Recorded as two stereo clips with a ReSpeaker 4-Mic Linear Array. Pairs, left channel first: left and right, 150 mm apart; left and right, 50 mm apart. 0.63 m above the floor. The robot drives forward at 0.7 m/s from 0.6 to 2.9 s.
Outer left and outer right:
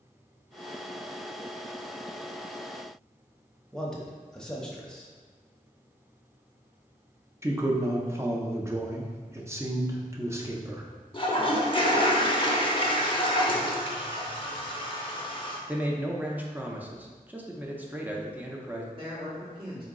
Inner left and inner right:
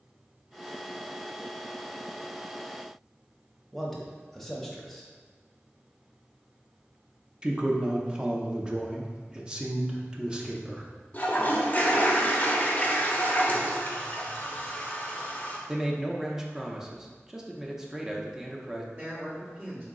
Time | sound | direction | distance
3.7 | a man speaking | 5° left (ahead or behind) | 0.6 m
7.4 | a man speaking | 20° right (ahead or behind) | 0.5 m
11.1 | a toilet flushing | 35° left (ahead or behind) | 0.6 m
15.7 | a man speaking | 10° right (ahead or behind) | 0.5 m
18.9 | a man speaking | 35° right (ahead or behind) | 1.4 m